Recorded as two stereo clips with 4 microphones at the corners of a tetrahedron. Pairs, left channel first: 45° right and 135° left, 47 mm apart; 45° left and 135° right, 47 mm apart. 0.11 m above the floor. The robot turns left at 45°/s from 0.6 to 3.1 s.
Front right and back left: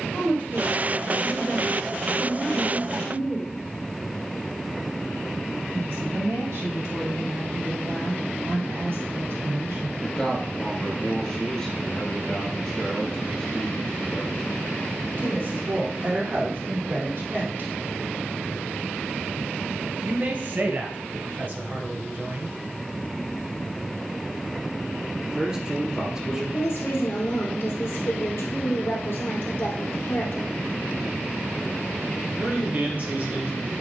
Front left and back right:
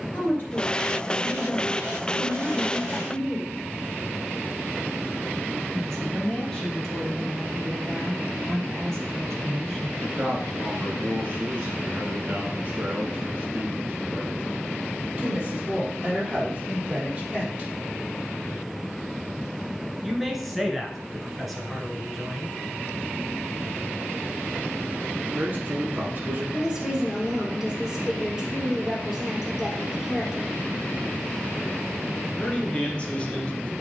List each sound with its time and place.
0.1 s a woman speaking: 85° left, 2.5 m; by 3.5 s 30° right, 2.5 m
5.7 s a woman speaking: 125° left, 4 m
10.0 s a man speaking: 105° right, 1.4 m
15.2 s a woman speaking: 155° left, 3.5 m
20.0 s a man speaking: 135° left, 1.4 m
25.2 s a man speaking: 160° right, 1.7 m
26.5 s a woman speaking: 55° right, 2.5 m
32.4 s a man speaking: 100° left, 2.5 m